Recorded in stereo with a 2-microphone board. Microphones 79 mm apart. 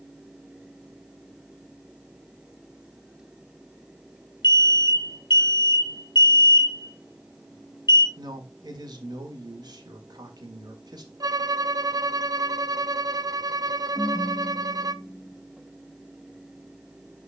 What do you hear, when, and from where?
4.4 s an alarm: 65° left (ahead or behind), 0.9 m
8.2 s a man speaking: 65° right (ahead or behind), 2 m
11.2 s a violin: 55° right (ahead or behind), 0.5 m
13.9 s a ringtone: 55° right (ahead or behind), 2 m